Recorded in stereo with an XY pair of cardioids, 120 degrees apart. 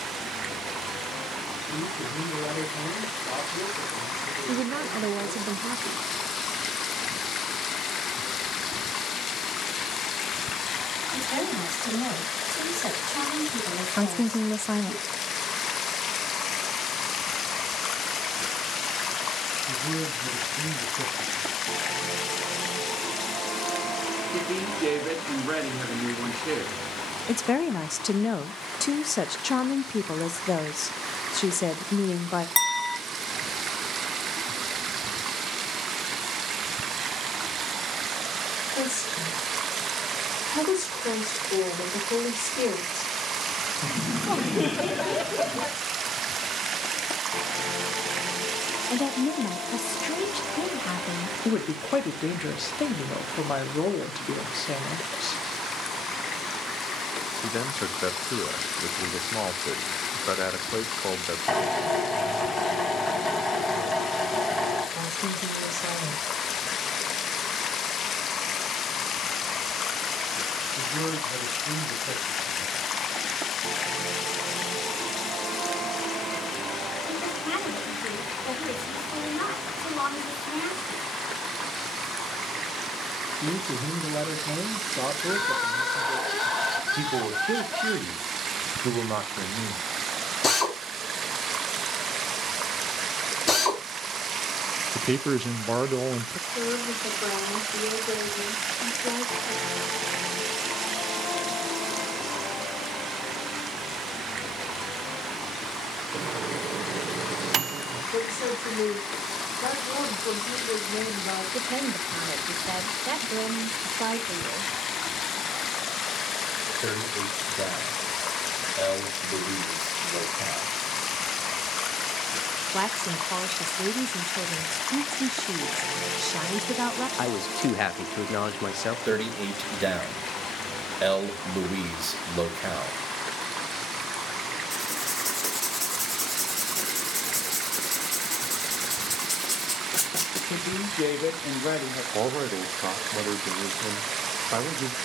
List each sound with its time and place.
1.7 s a man speaking: 30° left, 6.5 m
4.5 s a woman speaking: 60° right, 0.6 m
11.1 s a woman speaking: 55° left, 6.5 m
14.0 s a woman speaking: 10° left, 0.5 m
19.7 s a man speaking: 5° left, 6.5 m
24.3 s a woman speaking: 10° right, 3.5 m
27.3 s a woman speaking: 30° left, 0.8 m
32.6 s a clink: 10° left, 0.6 m
38.8 s a woman speaking: 60° left, 5.5 m
43.8 s laughter: 20° left, 0.8 m
48.9 s a woman speaking: 40° left, 2 m
51.5 s a woman speaking: 40° left, 1.7 m
57.4 s a man speaking: 35° left, 1.0 m
61.5 s a drill: 10° left, 3 m
65.0 s a woman speaking: 25° left, 4.5 m
70.8 s a man speaking: 35° left, 5 m
77.1 s a woman speaking: 45° left, 8.5 m
83.4 s a man speaking: 5° left, 1.9 m
85.2 s crying: 25° left, 3 m
87.0 s a man speaking: 55° right, 1.6 m
90.4 s a drill: 30° left, 4 m
95.0 s a man speaking: 20° right, 0.8 m
96.5 s a woman speaking: 35° left, 4.5 m
106.1 s a microwave: 40° right, 0.8 m
108.1 s a woman speaking: 65° left, 3.5 m
111.5 s a woman speaking: 50° right, 1.7 m
116.8 s a man speaking: 35° left, 6 m
122.7 s a woman speaking: 10° right, 0.9 m
127.2 s a man speaking: 55° left, 0.6 m
129.1 s a man speaking: 20° right, 2.5 m
134.7 s writing: 5° left, 3 m
140.5 s a woman speaking: 65° left, 1.5 m
142.1 s a man speaking: 55° right, 1.2 m